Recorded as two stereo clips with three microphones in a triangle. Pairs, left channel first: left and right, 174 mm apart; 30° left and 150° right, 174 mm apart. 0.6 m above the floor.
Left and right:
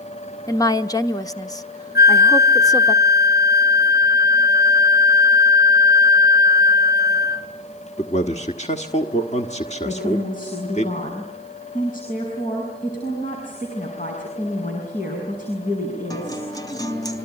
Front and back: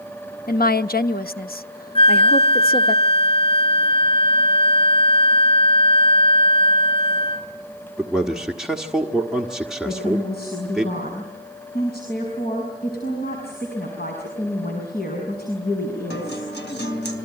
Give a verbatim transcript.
In my ingenuousness, I hoped that Sylvester... But whether successful or unsuccessful, they... Hence, therefore, it will not signify to anyone here what he really is.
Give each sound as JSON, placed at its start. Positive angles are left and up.
{"t": 0.5, "sound": "a woman speaking", "azimuth_deg": 25, "distance_m": 1.0}
{"t": 1.9, "sound": "a flute", "azimuth_deg": 85, "distance_m": 0.7}
{"t": 8.0, "sound": "a man speaking", "azimuth_deg": 125, "distance_m": 1.4}
{"t": 9.8, "sound": "a woman speaking", "azimuth_deg": 55, "distance_m": 6.0}
{"t": 16.1, "sound": "a guitar", "azimuth_deg": 20, "distance_m": 3.0}